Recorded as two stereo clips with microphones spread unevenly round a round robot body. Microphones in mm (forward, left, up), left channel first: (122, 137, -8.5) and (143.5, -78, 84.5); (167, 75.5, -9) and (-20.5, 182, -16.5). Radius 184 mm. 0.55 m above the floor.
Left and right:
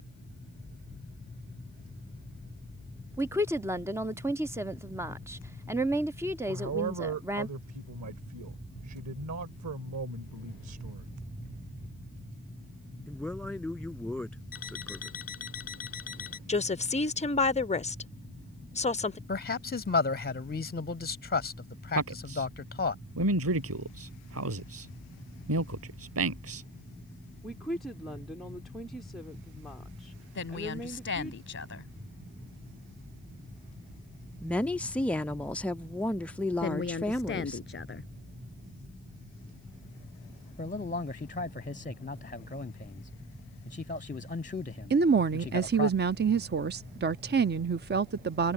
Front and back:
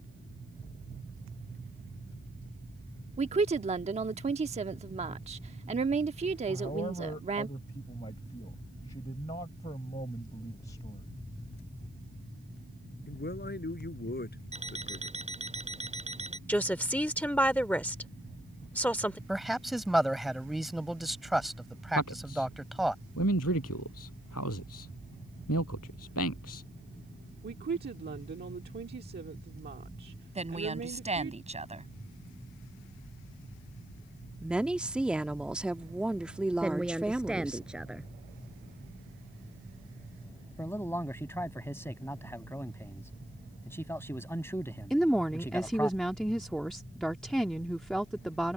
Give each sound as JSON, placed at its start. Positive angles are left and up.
{"t": 3.2, "sound": "a woman speaking", "azimuth_deg": 165}
{"t": 6.5, "sound": "a man speaking", "azimuth_deg": -105}
{"t": 13.1, "sound": "a man speaking", "azimuth_deg": 10}
{"t": 14.5, "sound": "an alarm clock", "azimuth_deg": 90}
{"t": 16.5, "sound": "a woman speaking", "azimuth_deg": 55}
{"t": 19.3, "sound": "a man speaking", "azimuth_deg": 60}
{"t": 21.9, "sound": "a man speaking", "azimuth_deg": -80}
{"t": 27.4, "sound": "a woman speaking", "azimuth_deg": 160}
{"t": 30.4, "sound": "a woman speaking", "azimuth_deg": 90}
{"t": 34.4, "sound": "a woman speaking", "azimuth_deg": 70}
{"t": 36.6, "sound": "a woman speaking", "azimuth_deg": 65}
{"t": 40.6, "sound": "a man speaking", "azimuth_deg": 50}
{"t": 44.9, "sound": "a woman speaking", "azimuth_deg": -120}